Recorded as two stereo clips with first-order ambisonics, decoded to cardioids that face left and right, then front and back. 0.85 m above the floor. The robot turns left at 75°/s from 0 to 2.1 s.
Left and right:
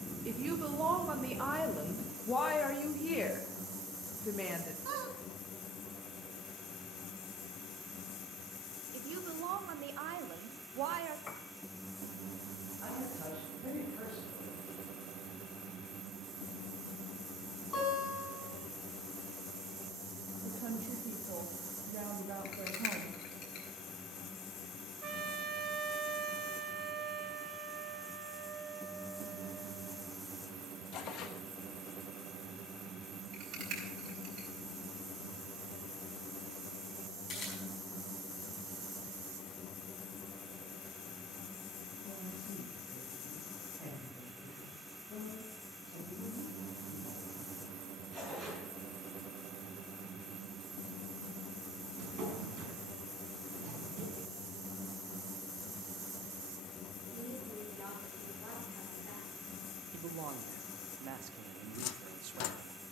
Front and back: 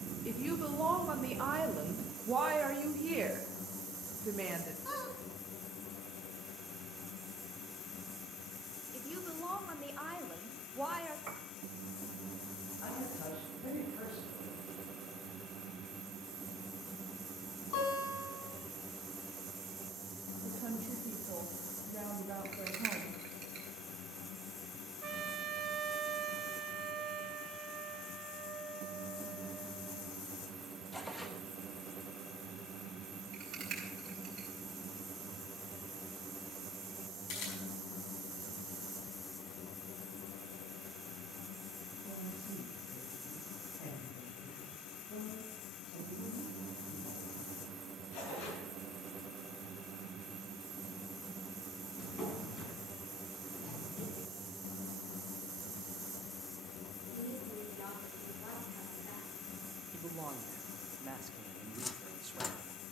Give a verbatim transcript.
If you belong on the island, why are you here? Demanded. If you belong on the island, why are... I have touched many persons. The country people round about their home. Belong there, masking in Ruthven's wrath.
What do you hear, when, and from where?
0.2 s a woman speaking: 85° right, 0.8 m; by 4.8 s 140° left, 0.8 m
4.8 s a squeak: 85° right, 1.6 m
8.9 s a woman speaking: 90° right, 1.0 m
11.3 s a piano: 150° left, 0.8 m
12.8 s a man speaking: 30° right, 5 m
17.7 s a guitar: 20° left, 7.5 m
20.4 s a woman speaking: 125° right, 1.1 m
22.4 s a rattle: 130° left, 4 m
25.0 s a trumpet: 135° right, 1.3 m
30.9 s tearing paper: 85° left, 1.1 m
33.3 s a rattle: 125° right, 4 m
37.3 s a camera shutter: 25° left, 5 m
42.0 s a man speaking: 15° left, 5.5 m
48.1 s tearing paper: 10° right, 8 m
52.0 s a drawer: 60° right, 4 m
57.1 s a woman speaking: straight ahead, 7.5 m
59.9 s a man speaking: 110° right, 1.0 m
61.7 s a cupboard door: 75° left, 0.5 m